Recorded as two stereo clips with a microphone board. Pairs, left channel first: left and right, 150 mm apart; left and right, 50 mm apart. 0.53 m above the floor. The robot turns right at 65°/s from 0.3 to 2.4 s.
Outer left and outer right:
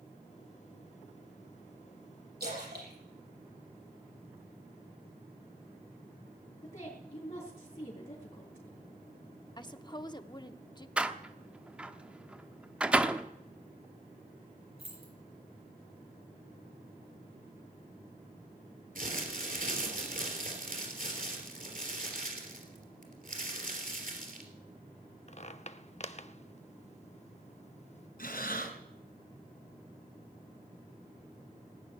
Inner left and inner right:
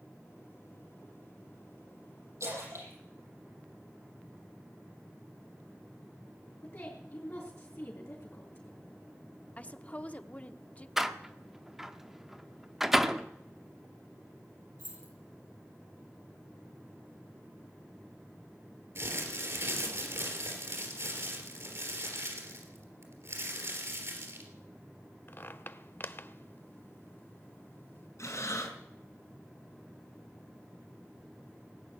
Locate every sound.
2.4 s a splash: 90° right, 8 m
6.6 s a woman speaking: 40° left (ahead or behind), 4.5 m
9.6 s a woman speaking: 30° left (ahead or behind), 0.8 m
11.0 s a door slam: 5° right (ahead or behind), 0.8 m
14.8 s keys jangling: 85° right, 7 m
18.9 s crumpling: 60° right (ahead or behind), 3.5 m
25.3 s a squeak: 45° left (ahead or behind), 0.6 m
28.2 s breathing: 70° left (ahead or behind), 4 m